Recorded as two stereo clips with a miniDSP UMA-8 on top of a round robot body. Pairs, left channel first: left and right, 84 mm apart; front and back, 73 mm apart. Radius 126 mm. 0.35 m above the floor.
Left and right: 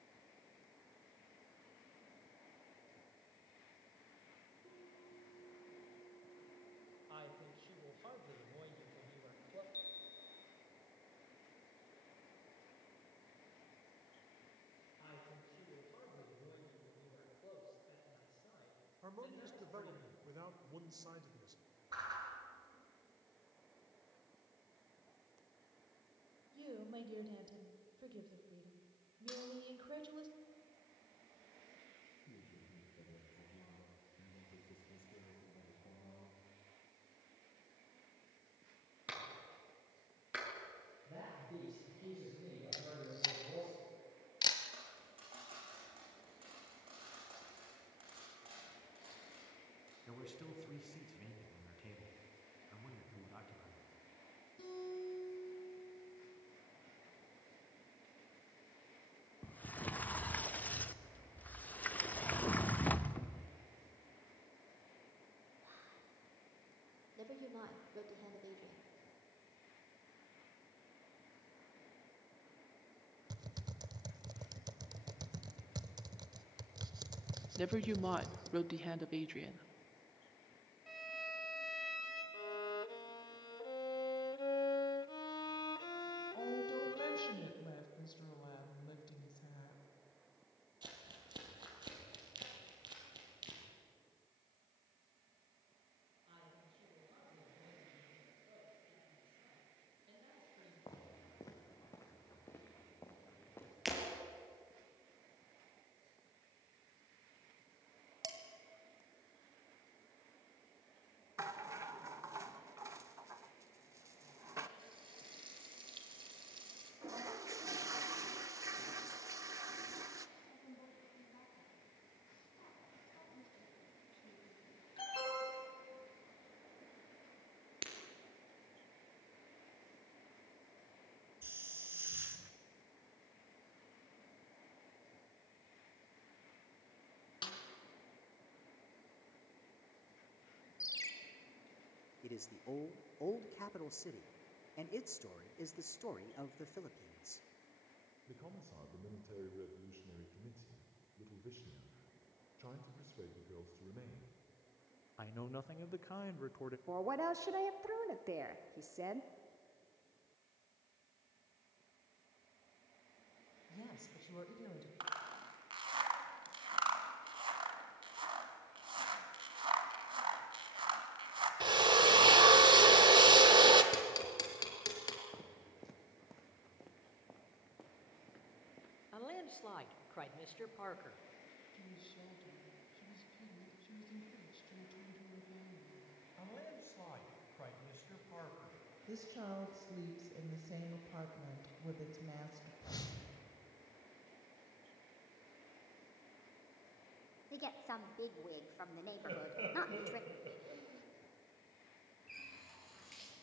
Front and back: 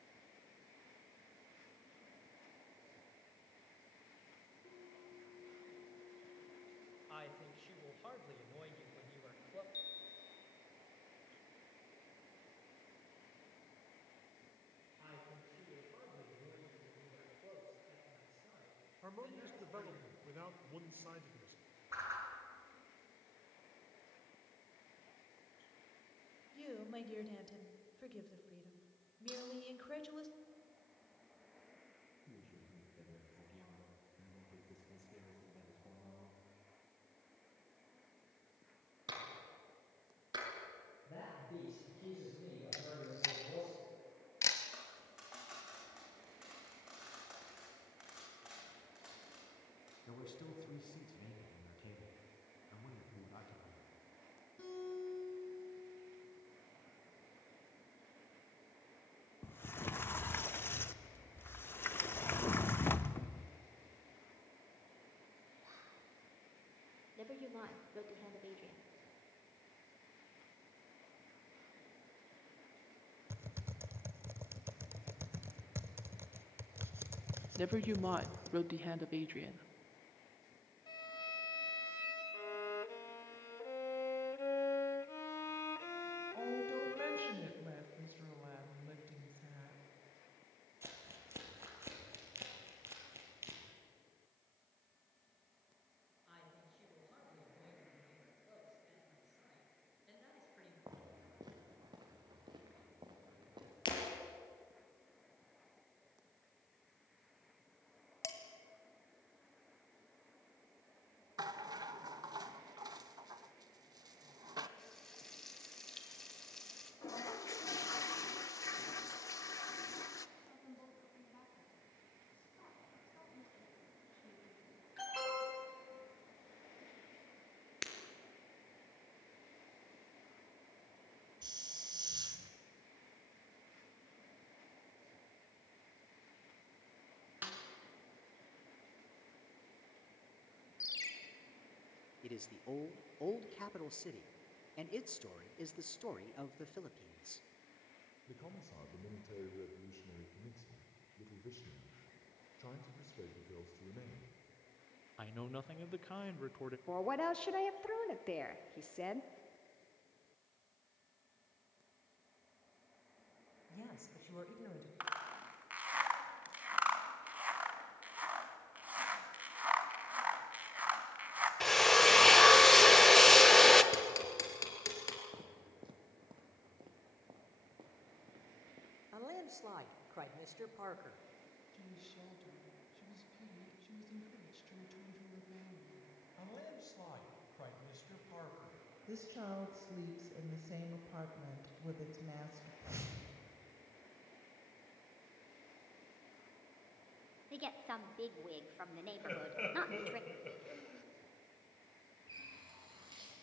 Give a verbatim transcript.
I think she will hardly annoy you when you are close. I think she will hardly annoy you when you are close at my side. Harmonious development without one-sidedness. You, my dear Danton, forgive the freedom. Merely incredulous. That beast accuses me of murdering his wolf. There were still three seats vacant on their table. I wondered who would occupy them. Never you mind, wrote the hand of Adrian. Never you mind, wrote the hand of Adrian. Oh, don't mention it, laughed Mister Aladdin, lifting his hat. I think she will hardly annoy you when you are close at my side, and that is pretty much it. It is the old, old capital city, and its story is the story of the Philippines. The Commissar of the Military Revolutionary Committee, Little Vishnu, trying to persuade the girls to remain. I know nothing of the kind, retorted. Well, what else should I have thrown it there? He said. Yes, but you are ignorant of... A landslide, cried Mister Parker. She was sheltered, she was pitied, she was encouraged to return to her family. A landslide, cried Mister Parker. This child sleeps in the same apartment with its master. They get some bigwig from the neighborhood, not trick.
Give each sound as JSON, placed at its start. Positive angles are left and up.
{"t": 4.6, "sound": "a bell", "azimuth_deg": -30, "distance_m": 7.5}
{"t": 7.1, "sound": "a woman speaking", "azimuth_deg": -85, "distance_m": 3.0}
{"t": 9.7, "sound": "a chime", "azimuth_deg": 40, "distance_m": 1.1}
{"t": 15.0, "sound": "a woman speaking", "azimuth_deg": 130, "distance_m": 6.5}
{"t": 19.0, "sound": "a man speaking", "azimuth_deg": -120, "distance_m": 1.8}
{"t": 21.9, "sound": "a whoosh", "azimuth_deg": -130, "distance_m": 6.0}
{"t": 26.5, "sound": "a woman speaking", "azimuth_deg": -85, "distance_m": 3.0}
{"t": 29.3, "sound": "a snare drum", "azimuth_deg": 175, "distance_m": 7.0}
{"t": 32.3, "sound": "a man speaking", "azimuth_deg": 90, "distance_m": 9.0}
{"t": 39.1, "sound": "a clap", "azimuth_deg": -160, "distance_m": 7.0}
{"t": 41.1, "sound": "a man speaking", "azimuth_deg": -45, "distance_m": 9.5}
{"t": 42.7, "sound": "a camera shutter", "azimuth_deg": 50, "distance_m": 1.4}
{"t": 44.7, "sound": "a dropped coin", "azimuth_deg": -100, "distance_m": 7.5}
{"t": 50.1, "sound": "a man speaking", "azimuth_deg": 0, "distance_m": 4.0}
{"t": 54.6, "sound": "a guitar", "azimuth_deg": 75, "distance_m": 5.5}
{"t": 59.4, "sound": "a sliding door", "azimuth_deg": 35, "distance_m": 1.0}
{"t": 65.6, "sound": "whispering", "azimuth_deg": -145, "distance_m": 1.9}
{"t": 67.2, "sound": "a woman speaking", "azimuth_deg": -115, "distance_m": 2.0}
{"t": 73.3, "sound": "typing on a keyboard", "azimuth_deg": -125, "distance_m": 0.9}
{"t": 77.6, "sound": "a woman speaking", "azimuth_deg": -160, "distance_m": 1.0}
{"t": 80.9, "sound": "a violin", "azimuth_deg": 0, "distance_m": 4.0}
{"t": 82.3, "sound": "a violin", "azimuth_deg": 55, "distance_m": 0.5}
{"t": 86.3, "sound": "a woman speaking", "azimuth_deg": 115, "distance_m": 3.5}
{"t": 90.8, "sound": "crumpling", "azimuth_deg": -125, "distance_m": 4.0}
{"t": 96.3, "sound": "a woman speaking", "azimuth_deg": -90, "distance_m": 8.0}
{"t": 100.9, "sound": "footsteps", "azimuth_deg": 135, "distance_m": 3.0}
{"t": 103.8, "sound": "breaking glass", "azimuth_deg": 0, "distance_m": 5.0}
{"t": 108.2, "sound": "dishes clattering", "azimuth_deg": -50, "distance_m": 2.5}
{"t": 111.4, "sound": "a rattle", "azimuth_deg": -145, "distance_m": 0.9}
{"t": 114.8, "sound": "frying", "azimuth_deg": -85, "distance_m": 3.0}
{"t": 117.0, "sound": "a toilet flushing", "azimuth_deg": -40, "distance_m": 1.2}
{"t": 120.4, "sound": "a woman speaking", "azimuth_deg": 70, "distance_m": 5.0}
{"t": 125.0, "sound": "an alarm", "azimuth_deg": 90, "distance_m": 8.5}
{"t": 127.8, "sound": "breaking glass", "azimuth_deg": -85, "distance_m": 3.5}
{"t": 131.4, "sound": "a hiss", "azimuth_deg": -155, "distance_m": 1.3}
{"t": 137.4, "sound": "a snare drum", "azimuth_deg": 115, "distance_m": 3.0}
{"t": 140.8, "sound": "a ringtone", "azimuth_deg": 40, "distance_m": 2.0}
{"t": 142.2, "sound": "a man speaking", "azimuth_deg": 65, "distance_m": 0.9}
{"t": 148.3, "sound": "a man speaking", "azimuth_deg": -40, "distance_m": 1.9}
{"t": 155.2, "sound": "a man speaking", "azimuth_deg": 70, "distance_m": 0.9}
{"t": 156.9, "sound": "a woman speaking", "azimuth_deg": -70, "distance_m": 0.9}
{"t": 163.7, "sound": "a woman speaking", "azimuth_deg": 55, "distance_m": 3.0}
{"t": 165.0, "sound": "a zipper", "azimuth_deg": -110, "distance_m": 1.9}
{"t": 171.6, "sound": "a drill", "azimuth_deg": -85, "distance_m": 1.7}
{"t": 173.9, "sound": "ticking", "azimuth_deg": 50, "distance_m": 3.0}
{"t": 175.3, "sound": "footsteps", "azimuth_deg": 175, "distance_m": 1.1}
{"t": 179.1, "sound": "a man speaking", "azimuth_deg": 160, "distance_m": 1.7}
{"t": 181.7, "sound": "a woman speaking", "azimuth_deg": 85, "distance_m": 3.5}
{"t": 186.4, "sound": "a man speaking", "azimuth_deg": 30, "distance_m": 3.5}
{"t": 189.1, "sound": "a woman speaking", "azimuth_deg": -135, "distance_m": 2.0}
{"t": 192.8, "sound": "a whoosh", "azimuth_deg": 130, "distance_m": 1.9}
{"t": 197.5, "sound": "a woman speaking", "azimuth_deg": 120, "distance_m": 1.8}
{"t": 199.2, "sound": "laughter", "azimuth_deg": -80, "distance_m": 2.5}
{"t": 202.3, "sound": "a running tap", "azimuth_deg": 180, "distance_m": 5.5}